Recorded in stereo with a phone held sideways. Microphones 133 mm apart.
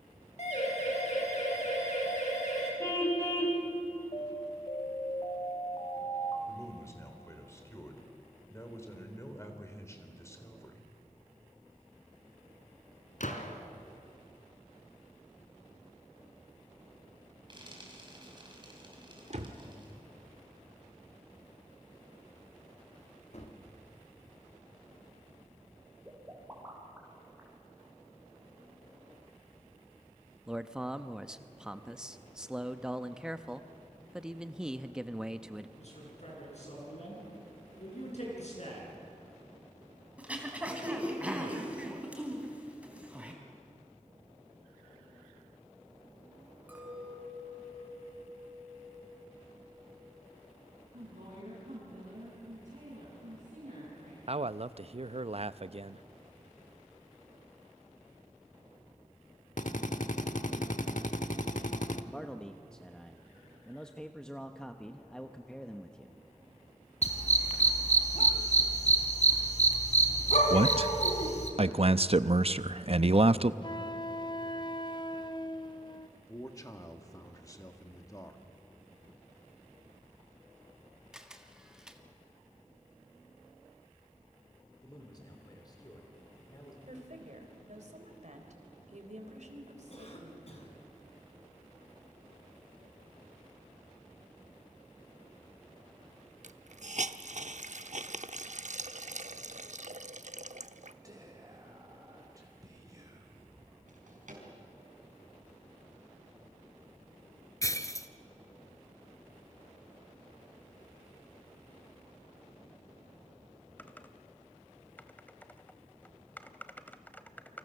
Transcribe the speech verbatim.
The moon was now quite obscured, and I was under no apprehension of discovery. Lord Faum was pompous, slow, dull, and careful, but even he had given way to it. Will you take the stand? How I'd love to hear her laugh again. Bartleby, said I, when those papers are all copied, I will compare them with you. What? I glanced at Mercer, and he laughed. Poor child found herself in the dark. The moon was now quite obscured. Her figure, though somewhat bent, gave the impression of sleep.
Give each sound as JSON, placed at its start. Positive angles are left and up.
{"t": 0.4, "sound": "a siren", "side_deg": 55, "distance_m": 7.0}
{"t": 2.8, "sound": "a car horn", "side_deg": 20, "distance_m": 3.5}
{"t": 4.1, "sound": "an alarm", "side_deg": 50, "distance_m": 2.5}
{"t": 6.5, "sound": "a man speaking", "side_deg": 20, "distance_m": 3.5}
{"t": 13.2, "sound": "a gunshot", "side_deg": 70, "distance_m": 2.5}
{"t": 17.5, "sound": "frying", "side_deg": -35, "distance_m": 5.5}
{"t": 19.3, "sound": "a door slam", "side_deg": -60, "distance_m": 1.8}
{"t": 23.3, "sound": "a gunshot", "side_deg": 55, "distance_m": 2.0}
{"t": 26.1, "sound": "a pop", "side_deg": -10, "distance_m": 5.5}
{"t": 30.5, "sound": "a man speaking", "side_deg": -5, "distance_m": 0.7}
{"t": 35.8, "sound": "a man speaking", "side_deg": 55, "distance_m": 9.0}
{"t": 40.2, "sound": "throat clearing", "side_deg": -10, "distance_m": 3.0}
{"t": 46.7, "sound": "a clink", "side_deg": -10, "distance_m": 6.0}
{"t": 50.9, "sound": "a woman speaking", "side_deg": -60, "distance_m": 7.0}
{"t": 54.3, "sound": "a man speaking", "side_deg": -50, "distance_m": 0.5}
{"t": 59.6, "sound": "a drill", "side_deg": 70, "distance_m": 1.0}
{"t": 62.1, "sound": "a man speaking", "side_deg": 5, "distance_m": 0.9}
{"t": 67.0, "sound": "a dog barking", "side_deg": 60, "distance_m": 2.5}
{"t": 70.5, "sound": "a man speaking", "side_deg": -50, "distance_m": 0.7}
{"t": 73.6, "sound": "a flute", "side_deg": 35, "distance_m": 0.6}
{"t": 76.2, "sound": "a man speaking", "side_deg": 25, "distance_m": 1.7}
{"t": 81.1, "sound": "a camera shutter", "side_deg": -5, "distance_m": 1.5}
{"t": 84.8, "sound": "a man speaking", "side_deg": 30, "distance_m": 3.5}
{"t": 86.9, "sound": "a woman speaking", "side_deg": -65, "distance_m": 3.5}
{"t": 89.9, "sound": "a cough", "side_deg": 50, "distance_m": 6.5}
{"t": 96.4, "sound": "a hiss", "side_deg": -65, "distance_m": 0.7}
{"t": 101.0, "sound": "whispering", "side_deg": -25, "distance_m": 4.5}
{"t": 103.9, "sound": "a drawer", "side_deg": -75, "distance_m": 5.0}
{"t": 107.6, "sound": "breaking glass", "side_deg": 25, "distance_m": 1.1}
{"t": 113.8, "sound": "typing on a keyboard", "side_deg": 10, "distance_m": 1.1}